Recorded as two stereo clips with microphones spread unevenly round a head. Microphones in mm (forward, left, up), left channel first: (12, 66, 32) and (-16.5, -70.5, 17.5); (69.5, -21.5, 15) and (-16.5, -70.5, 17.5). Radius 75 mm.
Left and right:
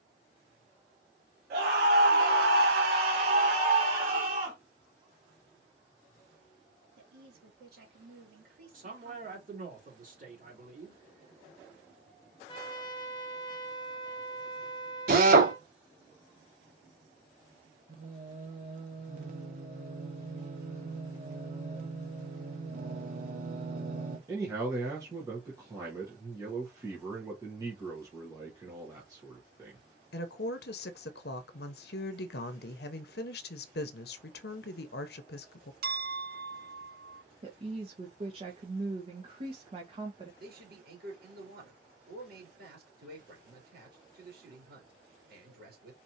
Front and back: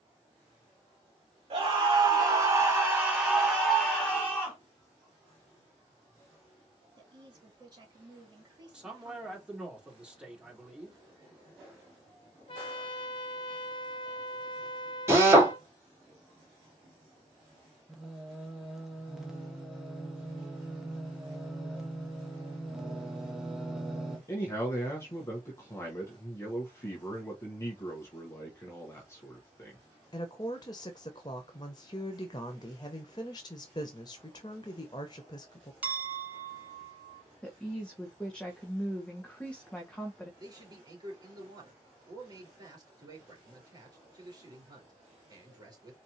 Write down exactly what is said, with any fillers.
The ease with which I could move increased. Somewhere at the north of the state, I believe. Anyhow, they asked him about the climate and yellow fever and what the Negroes were like and all that sort of thing. At a quarter to six o'clock, Monsieur de Gondi, having finished his business, returned to the archiepiscopal. The ease with which I could move increased my confidence. They should be anchored in the water or made fast to a frame attached to the shooting punt and dressed with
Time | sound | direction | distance
1.5 | a scream | 120° right | 1.4 m
7.0 | a woman speaking | 100° right | 3 m
8.7 | a man speaking | 70° right | 3.5 m
12.5 | a trumpet | 40° left | 0.6 m
15.1 | a drill | 85° right | 2.5 m
17.9 | singing | 65° right | 1.4 m
24.3 | a man speaking | 35° right | 1.3 m
30.1 | a woman speaking | 90° left | 0.6 m
35.8 | a clink | 75° right | 3 m
37.4 | a woman speaking | 50° right | 1.2 m
40.4 | a man speaking | 105° right | 3 m